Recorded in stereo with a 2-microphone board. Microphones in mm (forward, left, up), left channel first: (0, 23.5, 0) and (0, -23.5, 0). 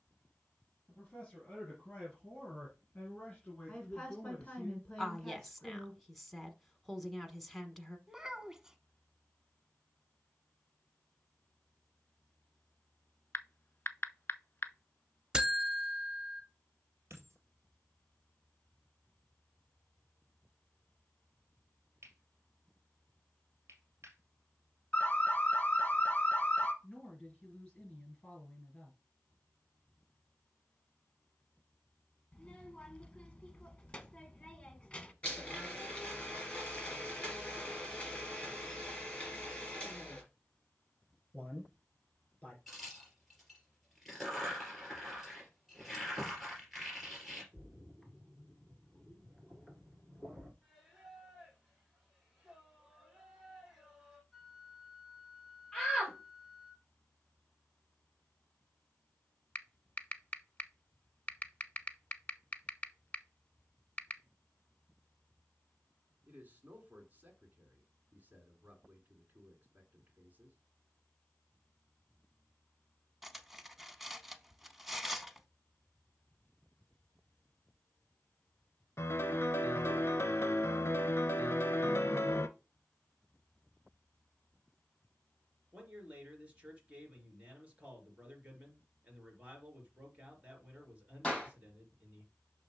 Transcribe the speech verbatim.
The professor uttered a cry of horror and rushed away to the door. I've passed my time in playing Ah, yes, now, he said, holding out his hand to her mouth. Nor did he lose any in following it up. No one, because peacocks don't lay eggs. One, bite. It is Snowford's secretary, he said abruptly to the two expectant faces. One year later, this church gave a unanimous call to Brother Goodman, and the revival which broke out that winter was unprecedented in the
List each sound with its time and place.
0.9 s a man speaking: 15° left (ahead or behind), 3.5 m; by 4.7 s 30° left (ahead or behind), 1.9 m
3.7 s a woman speaking: 10° left (ahead or behind), 1.5 m
5.0 s a woman speaking: centre (ahead or behind), 1.2 m
8.1 s a child speaking: 10° right (ahead or behind), 0.7 m
13.3 s typing on a keyboard: 45° left (ahead or behind), 0.5 m
15.3 s a buzzer: 15° right (ahead or behind), 0.8 m
17.1 s a dropped coin: 65° right (ahead or behind), 1.9 m
22.0 s cutlery clinking: 70° right (ahead or behind), 2 m
24.9 s an alarm: 30° left (ahead or behind), 1.6 m
26.8 s a woman speaking: 20° left (ahead or behind), 3 m
32.3 s a child speaking: 20° left (ahead or behind), 0.9 m
35.2 s a blender: 20° left (ahead or behind), 3 m
41.3 s a man speaking: 25° left (ahead or behind), 4 m
42.7 s a crack: centre (ahead or behind), 3 m
47.5 s a splash: centre (ahead or behind), 1.5 m
50.6 s singing: 5° right (ahead or behind), 4.5 m
54.3 s a flute: 10° left (ahead or behind), 1.8 m
55.7 s a shout: 5° left (ahead or behind), 4 m
59.5 s typing on a keyboard: 30° left (ahead or behind), 0.6 m
66.3 s a man speaking: 35° right (ahead or behind), 2 m
73.2 s cutlery clinking: 5° right (ahead or behind), 0.6 m
79.0 s a piano: 55° left (ahead or behind), 0.7 m
85.7 s a man speaking: 25° right (ahead or behind), 3 m
91.2 s a clap: 15° left (ahead or behind), 4 m